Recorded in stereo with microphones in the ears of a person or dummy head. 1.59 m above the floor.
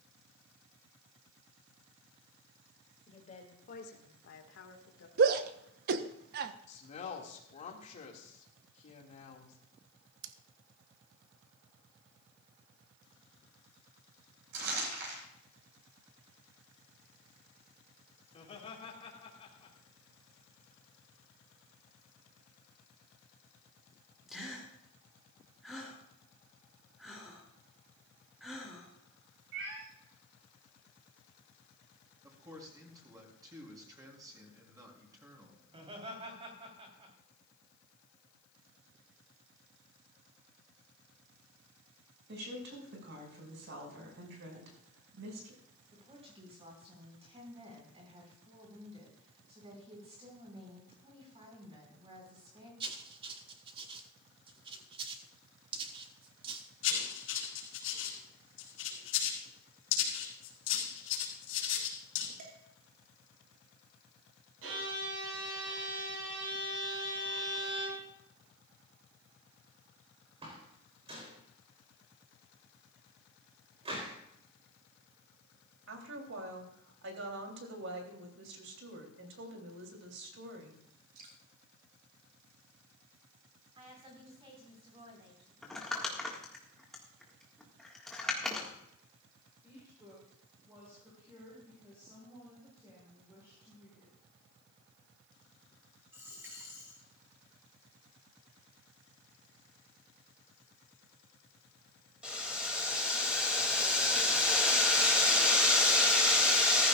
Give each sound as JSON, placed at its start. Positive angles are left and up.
{"t": 3.1, "sound": "a woman speaking", "side_deg": 30, "distance_m": 2.5}
{"t": 5.2, "sound": "a shout", "side_deg": -55, "distance_m": 0.9}
{"t": 6.7, "sound": "a woman speaking", "side_deg": 35, "distance_m": 2.0}
{"t": 10.2, "sound": "scissors", "side_deg": -75, "distance_m": 0.7}
{"t": 14.5, "sound": "crumpling", "side_deg": -70, "distance_m": 8.0}
{"t": 18.3, "sound": "laughter", "side_deg": 30, "distance_m": 4.0}
{"t": 24.3, "sound": "a gasp", "side_deg": -5, "distance_m": 3.5}
{"t": 29.5, "sound": "a cat meowing", "side_deg": -75, "distance_m": 5.0}
{"t": 32.2, "sound": "a man speaking", "side_deg": -20, "distance_m": 4.0}
{"t": 35.7, "sound": "laughter", "side_deg": -35, "distance_m": 3.5}
{"t": 42.3, "sound": "a woman speaking", "side_deg": -70, "distance_m": 6.0}
{"t": 45.9, "sound": "a woman speaking", "side_deg": -35, "distance_m": 5.5}
{"t": 52.8, "sound": "writing", "side_deg": -30, "distance_m": 1.2}
{"t": 56.8, "sound": "writing", "side_deg": 75, "distance_m": 5.5}
{"t": 62.4, "sound": "dishes clattering", "side_deg": -50, "distance_m": 2.5}
{"t": 64.6, "sound": "a violin", "side_deg": -75, "distance_m": 6.0}
{"t": 70.4, "sound": "a door slam", "side_deg": -35, "distance_m": 4.0}
{"t": 75.9, "sound": "a woman speaking", "side_deg": -75, "distance_m": 3.5}
{"t": 81.2, "sound": "dripping", "side_deg": -50, "distance_m": 4.0}
{"t": 83.8, "sound": "a woman speaking", "side_deg": -30, "distance_m": 5.0}
{"t": 85.6, "sound": "crumpling", "side_deg": 0, "distance_m": 1.8}
{"t": 89.6, "sound": "a woman speaking", "side_deg": -15, "distance_m": 5.0}
{"t": 96.1, "sound": "a dropped coin", "side_deg": -15, "distance_m": 4.5}
{"t": 102.2, "sound": "boiling", "side_deg": -5, "distance_m": 2.5}